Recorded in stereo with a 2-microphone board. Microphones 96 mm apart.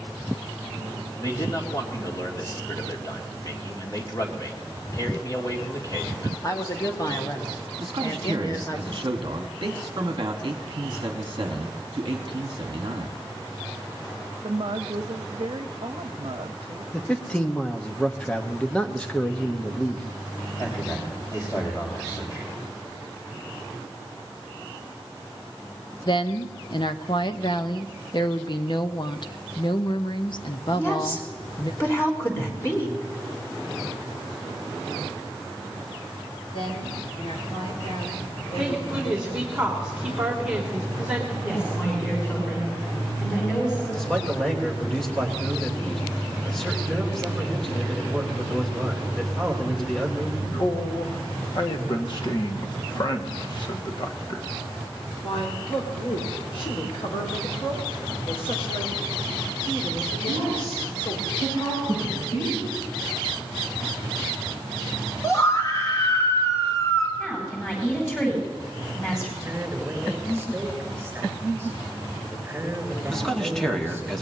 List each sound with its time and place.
1.2 s a man speaking: 40° left (ahead or behind), 2.5 m
6.4 s a man speaking: 35° left (ahead or behind), 1.7 m
7.8 s a man speaking: 55° right (ahead or behind), 1.5 m
14.4 s a woman speaking: 75° right (ahead or behind), 1.0 m
16.9 s a man speaking: 10° left (ahead or behind), 1.1 m
20.6 s a man speaking: 40° left (ahead or behind), 6.5 m
26.1 s a woman speaking: 50° left (ahead or behind), 0.8 m
30.7 s a woman speaking: 30° left (ahead or behind), 3.5 m
36.5 s a woman speaking: 80° left, 5 m
38.6 s a woman speaking: 10° right (ahead or behind), 3 m
41.4 s a woman speaking: 35° left (ahead or behind), 7 m
44.0 s a man speaking: 5° left (ahead or behind), 3 m
50.4 s a man speaking: 50° left (ahead or behind), 1.6 m
55.2 s a woman speaking: 80° left, 4.5 m
60.2 s a woman speaking: 70° left (ahead or behind), 8.5 m
65.2 s a scream: 30° left (ahead or behind), 3.5 m
67.2 s a woman speaking: 25° left (ahead or behind), 9.5 m
69.4 s a woman speaking: 20° right (ahead or behind), 7.5 m
73.1 s a man speaking: 5° left (ahead or behind), 1.9 m